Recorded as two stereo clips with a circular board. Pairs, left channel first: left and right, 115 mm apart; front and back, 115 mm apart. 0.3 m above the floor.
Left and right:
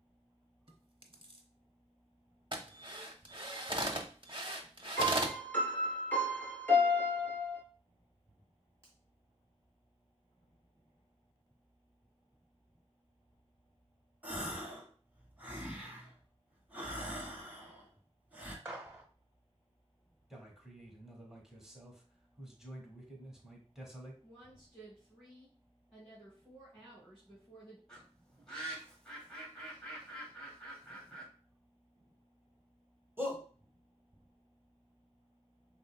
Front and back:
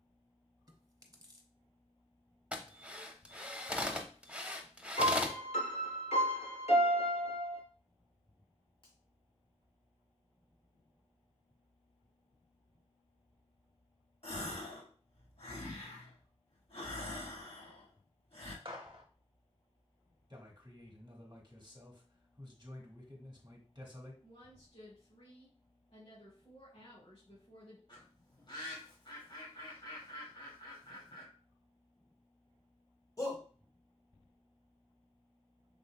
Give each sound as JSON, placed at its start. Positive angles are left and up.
{"t": 0.7, "sound": "chewing", "azimuth_deg": -130, "distance_m": 0.9}
{"t": 2.5, "sound": "a drill", "azimuth_deg": -105, "distance_m": 0.8}
{"t": 5.0, "sound": "a piano", "azimuth_deg": 20, "distance_m": 1.3}
{"t": 8.8, "sound": "a finger snap", "azimuth_deg": -30, "distance_m": 1.9}
{"t": 14.2, "sound": "a gasp", "azimuth_deg": -15, "distance_m": 1.3}
{"t": 18.6, "sound": "a gunshot", "azimuth_deg": -155, "distance_m": 1.1}
{"t": 20.3, "sound": "a man speaking", "azimuth_deg": -175, "distance_m": 1.3}
{"t": 24.2, "sound": "a woman speaking", "azimuth_deg": -5, "distance_m": 3.0}
{"t": 27.9, "sound": "a bird", "azimuth_deg": 10, "distance_m": 1.7}
{"t": 33.2, "sound": "a shout", "azimuth_deg": -30, "distance_m": 1.5}